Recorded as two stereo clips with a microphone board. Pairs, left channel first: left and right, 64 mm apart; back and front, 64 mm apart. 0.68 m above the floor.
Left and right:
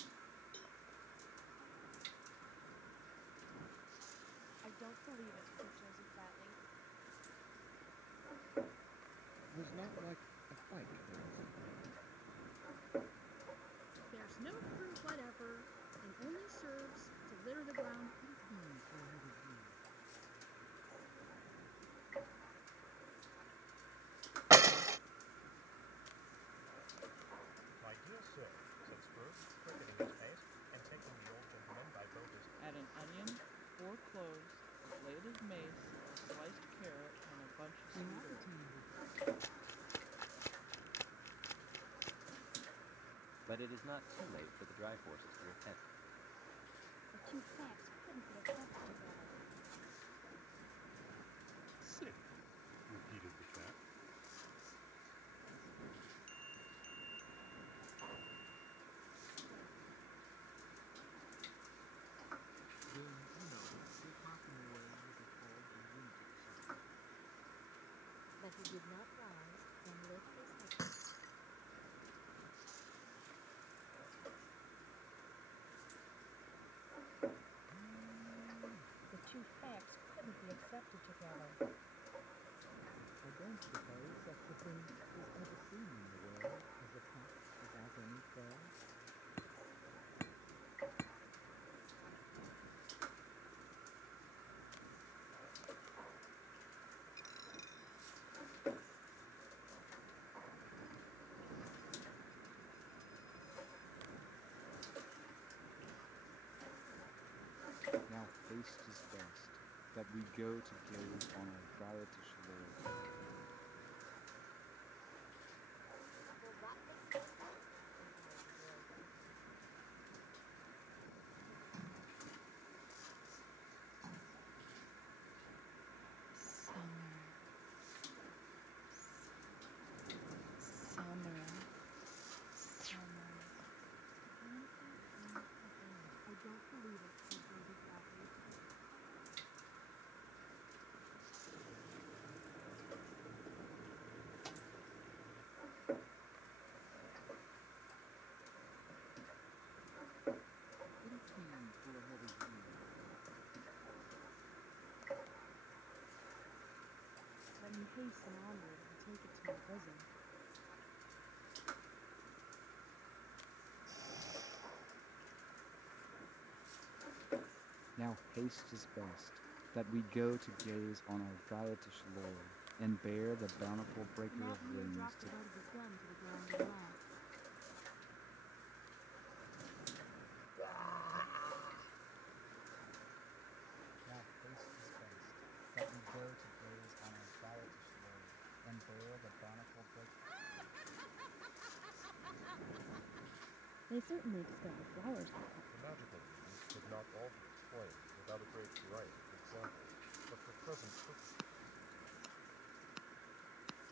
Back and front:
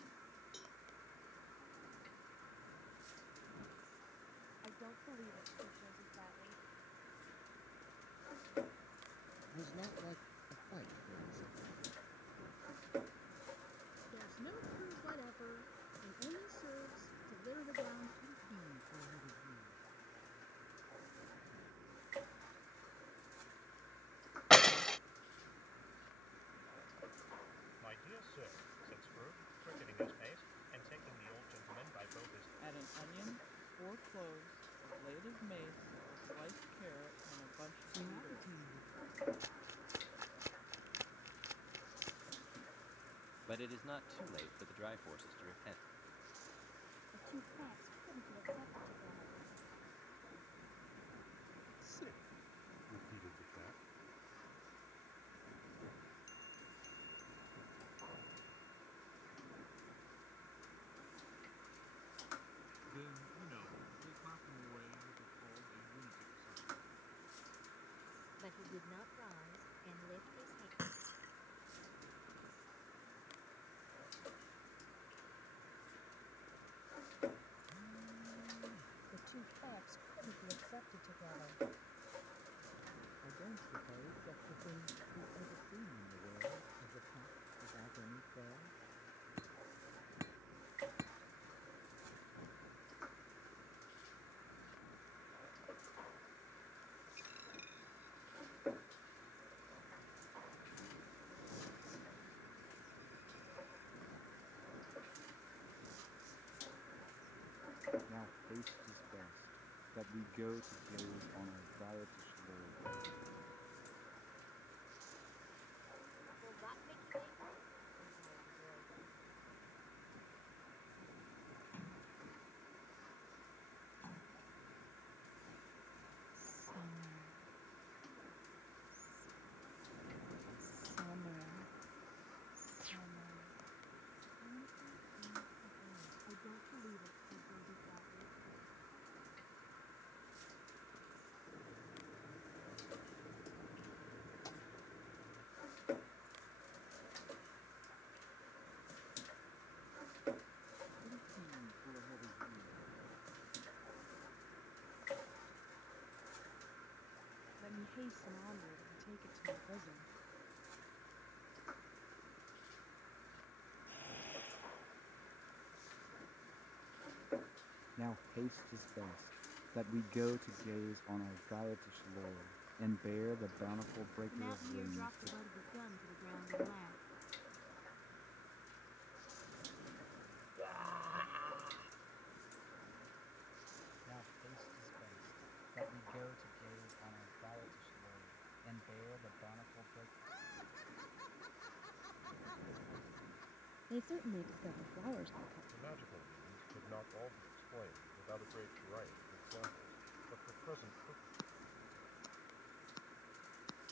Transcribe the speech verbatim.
I don't believe it, said Josie flatly. It was not like a fight, for instance. There's no proof whatever, and only serves to litter the ground too clean for another view. My dear sir, said Scrooge, quickening his pace, and taking the old gentleman by both his... Add an onion, four cloves, a blade of mace, a sliced carrot, and a bunch of sweet herbs. But it is not too late for the dry forces to repent. The two facts couldn't be accepted together. Sick, repeated the cat. Then, you know, we'll pop him away with a called the lunatic asylum. But he did not rise and lift his picture. The two facts couldn't be accepted together. I don't suppose such a thing is ever seen in the world as a pact without any prayer. Now haste is best, that we go to gaze on our riotous lord. Will that make the Indian? Inquired the Dragon. Summer. Summer. Summer. Answer seemed ahead. I don't believe it, said Josie flatly. Could it be for another year? Let me hasten onward and take it to my bosom. Now haste is best, that we go to gaze on our riotous lord, and bear the bountiful breaker the of wings dropped to... the butt of his gun to the ground and laughed. Now haste is best, that we go to gaze on our riotous lord, and bear the bountiful breaker... They certainly discovered flowers that come. The magical means could not all be explained without a great variety of examples, but for present purposes...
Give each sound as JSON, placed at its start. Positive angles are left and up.
{"t": 0.5, "sound": "a cowbell", "azimuth_deg": 75}
{"t": 4.6, "sound": "a woman speaking", "azimuth_deg": 5}
{"t": 9.5, "sound": "a man speaking", "azimuth_deg": -150}
{"t": 14.1, "sound": "a woman speaking", "azimuth_deg": 175}
{"t": 18.2, "sound": "a man speaking", "azimuth_deg": 90}
{"t": 24.5, "sound": "breaking glass", "azimuth_deg": -100}
{"t": 27.8, "sound": "a man speaking", "azimuth_deg": -105}
{"t": 32.6, "sound": "a woman speaking", "azimuth_deg": -145}
{"t": 37.9, "sound": "a woman speaking", "azimuth_deg": 130}
{"t": 39.4, "sound": "crumpling", "azimuth_deg": 45}
{"t": 43.5, "sound": "a man speaking", "azimuth_deg": -85}
{"t": 47.1, "sound": "a woman speaking", "azimuth_deg": 25}
{"t": 51.8, "sound": "a man speaking", "azimuth_deg": -170}
{"t": 56.3, "sound": "a bell", "azimuth_deg": 160}
{"t": 62.9, "sound": "a man speaking", "azimuth_deg": 70}
{"t": 68.4, "sound": "a woman speaking", "azimuth_deg": 95}
{"t": 70.8, "sound": "breaking glass", "azimuth_deg": 55}
{"t": 77.7, "sound": "a phone buzzing", "azimuth_deg": -175}
{"t": 79.1, "sound": "a woman speaking", "azimuth_deg": 150}
{"t": 83.2, "sound": "a man speaking", "azimuth_deg": 125}
{"t": 89.4, "sound": "hammering", "azimuth_deg": 40}
{"t": 97.2, "sound": "a dropped coin", "azimuth_deg": 60}
{"t": 108.1, "sound": "a man speaking", "azimuth_deg": 10}
{"t": 112.8, "sound": "a piano", "azimuth_deg": 120}
{"t": 116.4, "sound": "a woman speaking", "azimuth_deg": 105}
{"t": 121.6, "sound": "a splash", "azimuth_deg": -120}
{"t": 126.3, "sound": "whispering", "azimuth_deg": -20}
{"t": 132.8, "sound": "a gunshot", "azimuth_deg": 10}
{"t": 134.4, "sound": "a woman speaking", "azimuth_deg": -165}
{"t": 136.3, "sound": "a woman speaking", "azimuth_deg": 165}
{"t": 141.5, "sound": "boiling", "azimuth_deg": 175}
{"t": 144.4, "sound": "a microwave", "azimuth_deg": -175}
{"t": 151.0, "sound": "a man speaking", "azimuth_deg": -40}
{"t": 157.6, "sound": "a woman speaking", "azimuth_deg": -85}
{"t": 163.9, "sound": "a hiss", "azimuth_deg": -120}
{"t": 168.0, "sound": "a man speaking", "azimuth_deg": -10}
{"t": 174.3, "sound": "a woman speaking", "azimuth_deg": 115}
{"t": 180.6, "sound": "a scream", "azimuth_deg": 60}
{"t": 184.1, "sound": "a man speaking", "azimuth_deg": -100}
{"t": 190.2, "sound": "laughter", "azimuth_deg": -160}
{"t": 193.9, "sound": "a woman speaking", "azimuth_deg": -65}
{"t": 195.7, "sound": "a man speaking", "azimuth_deg": -120}
{"t": 201.4, "sound": "scissors", "azimuth_deg": -170}